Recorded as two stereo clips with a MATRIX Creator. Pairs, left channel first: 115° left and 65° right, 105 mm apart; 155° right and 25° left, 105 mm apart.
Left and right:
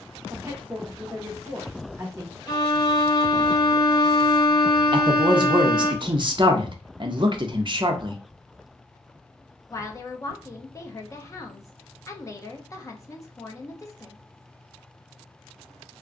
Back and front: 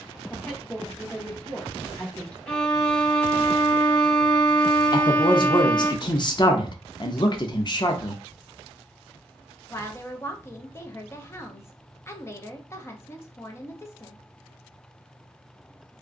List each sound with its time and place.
0.3 s a woman speaking: 90° right, 0.6 m
2.5 s a violin: 125° left, 0.8 m
4.9 s a man speaking: 110° right, 0.6 m
9.7 s a woman speaking: 150° left, 0.5 m